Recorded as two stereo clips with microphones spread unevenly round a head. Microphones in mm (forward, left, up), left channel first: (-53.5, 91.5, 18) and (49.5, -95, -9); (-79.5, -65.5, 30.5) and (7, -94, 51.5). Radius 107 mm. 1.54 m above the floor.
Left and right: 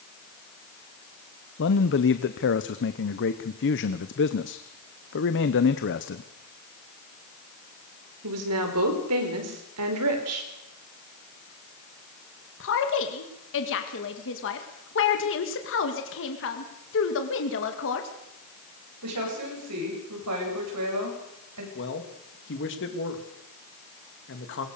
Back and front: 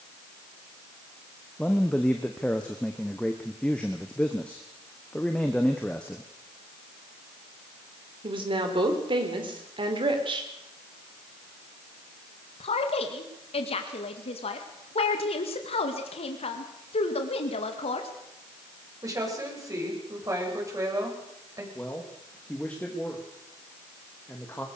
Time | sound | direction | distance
1.6 | a man speaking | 80° left | 0.9 m
8.2 | a woman speaking | 40° right | 4.5 m
12.6 | a woman speaking | 150° left | 2 m
19.0 | a woman speaking | 70° right | 8.5 m
21.8 | a man speaking | 80° left | 3 m